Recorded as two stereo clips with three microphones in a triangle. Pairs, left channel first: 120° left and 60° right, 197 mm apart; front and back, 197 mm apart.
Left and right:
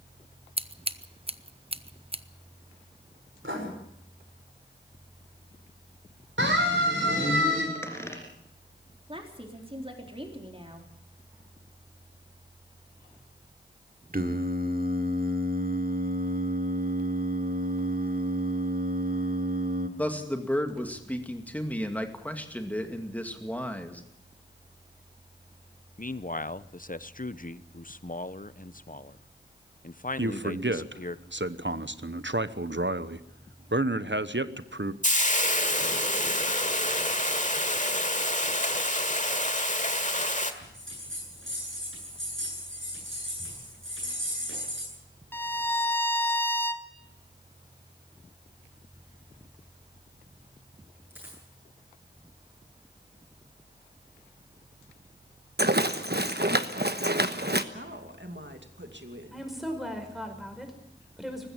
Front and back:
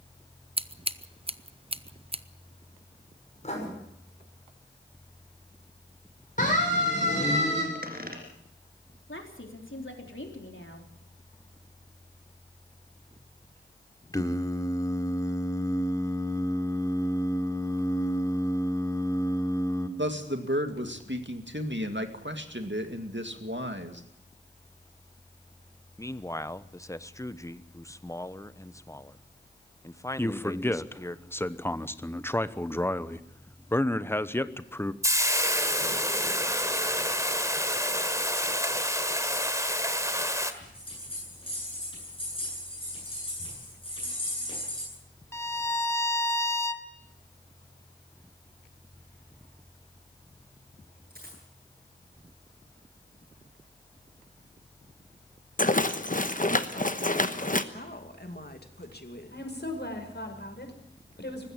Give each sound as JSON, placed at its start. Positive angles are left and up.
{"t": 0.6, "sound": "scissors", "azimuth_deg": -120, "distance_m": 0.7}
{"t": 3.4, "sound": "writing", "azimuth_deg": -55, "distance_m": 6.0}
{"t": 6.4, "sound": "a siren", "azimuth_deg": -45, "distance_m": 7.5}
{"t": 7.8, "sound": "a squeak", "azimuth_deg": -165, "distance_m": 2.5}
{"t": 9.1, "sound": "a woman speaking", "azimuth_deg": 5, "distance_m": 4.0}
{"t": 14.1, "sound": "singing", "azimuth_deg": -65, "distance_m": 1.6}
{"t": 20.0, "sound": "a man speaking", "azimuth_deg": -160, "distance_m": 2.0}
{"t": 26.0, "sound": "a man speaking", "azimuth_deg": 75, "distance_m": 0.8}
{"t": 30.2, "sound": "a man speaking", "azimuth_deg": -80, "distance_m": 0.9}
{"t": 35.0, "sound": "frying", "azimuth_deg": 115, "distance_m": 1.5}
{"t": 40.6, "sound": "a bell", "azimuth_deg": -65, "distance_m": 10.0}
{"t": 45.3, "sound": "a violin", "azimuth_deg": 55, "distance_m": 1.0}
{"t": 51.1, "sound": "a dropped coin", "azimuth_deg": -140, "distance_m": 9.0}
{"t": 55.6, "sound": "a rattle", "azimuth_deg": -40, "distance_m": 1.1}
{"t": 57.7, "sound": "a woman speaking", "azimuth_deg": -35, "distance_m": 2.5}
{"t": 59.3, "sound": "a woman speaking", "azimuth_deg": 30, "distance_m": 5.0}